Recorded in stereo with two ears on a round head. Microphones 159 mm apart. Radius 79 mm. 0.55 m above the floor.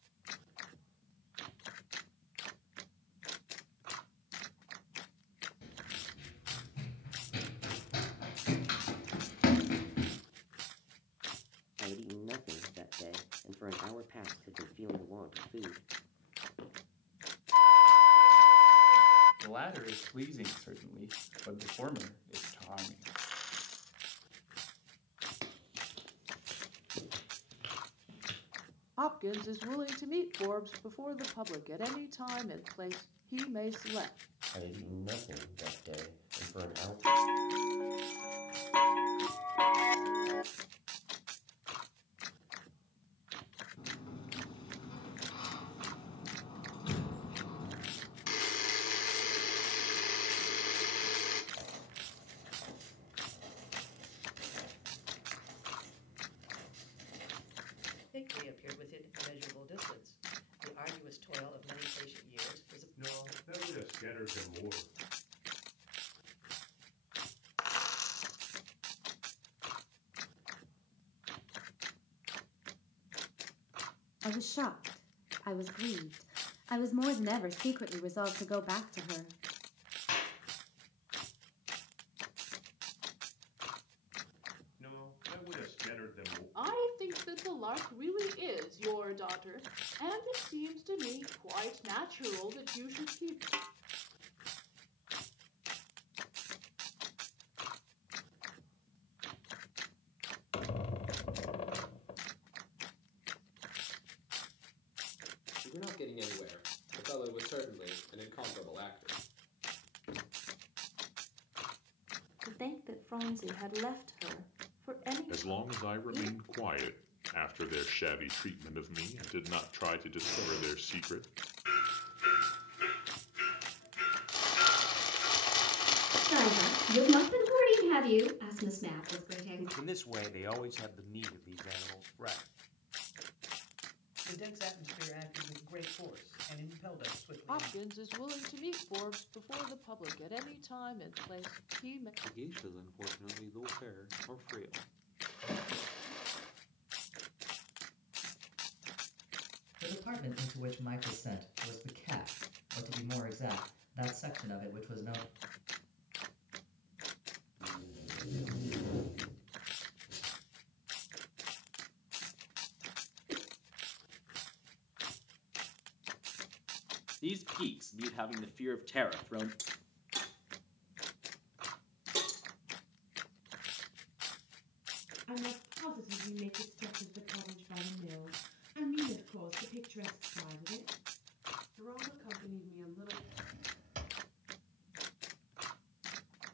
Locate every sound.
5.6 s running footsteps: 65° left (ahead or behind), 6.5 m; by 10.2 s 50° left (ahead or behind), 2.5 m
11.8 s a man speaking: 10° right (ahead or behind), 0.8 m
14.9 s footsteps: 45° left (ahead or behind), 0.9 m; by 18.3 s 80° left, 4.5 m
17.5 s a flute: 70° left (ahead or behind), 0.6 m
19.4 s a man speaking: 5° left (ahead or behind), 3 m
23.1 s a dropped coin: centre (ahead or behind), 1.1 m
25.4 s footsteps: 20° right (ahead or behind), 0.5 m; by 28.4 s 40° right (ahead or behind), 4 m
29.0 s a woman speaking: 20° right (ahead or behind), 0.9 m
34.5 s a man speaking: 30° right (ahead or behind), 2.5 m
37.0 s a chime: 10° left (ahead or behind), 0.8 m
43.8 s a sliding door: 30° left (ahead or behind), 1.6 m
48.3 s a buzzer: 50° left (ahead or behind), 2 m
51.5 s writing: 50° right (ahead or behind), 3.5 m
58.1 s a man speaking: 45° left (ahead or behind), 2.5 m
63.0 s a man speaking: 70° left (ahead or behind), 4 m
67.6 s a dropped coin: 20° left (ahead or behind), 0.7 m
74.2 s a woman speaking: 20° left (ahead or behind), 0.9 m
80.1 s a clap: 50° left (ahead or behind), 3.5 m
84.8 s a man speaking: 55° left (ahead or behind), 3.5 m
86.5 s a woman speaking: 25° right (ahead or behind), 1.8 m
93.5 s a snare drum: 10° right (ahead or behind), 0.8 m
100.5 s a squeak: 35° left (ahead or behind), 0.5 m
105.6 s a man speaking: 30° left (ahead or behind), 2 m
109.8 s a cupboard door: 65° left (ahead or behind), 0.6 m
112.4 s a woman speaking: 15° right (ahead or behind), 1.9 m
115.3 s a man speaking: 40° left (ahead or behind), 1.3 m
120.2 s breathing: 45° left (ahead or behind), 4.5 m
121.7 s hammering: 65° left (ahead or behind), 7.5 m
124.3 s crumpling: 30° left (ahead or behind), 1.0 m
126.3 s a woman speaking: 40° right (ahead or behind), 5.5 m
129.8 s a man speaking: 20° left (ahead or behind), 1.1 m
134.3 s a man speaking: 55° left (ahead or behind), 3.5 m
137.5 s a woman speaking: 30° left (ahead or behind), 1.0 m
142.2 s a man speaking: 5° left (ahead or behind), 1.4 m
145.2 s a splash: 5° left (ahead or behind), 1.9 m
149.8 s a man speaking: 50° right (ahead or behind), 3 m
157.6 s tape being pulled: 60° left (ahead or behind), 7.5 m
163.3 s a whoosh: 40° right (ahead or behind), 0.5 m
167.2 s a man speaking: centre (ahead or behind), 1.1 m
169.6 s a crack: 20° right (ahead or behind), 6 m
175.3 s a woman speaking: 55° right (ahead or behind), 5 m
181.8 s a woman speaking: 5° right (ahead or behind), 5 m
183.2 s a drawer: 50° right (ahead or behind), 1.2 m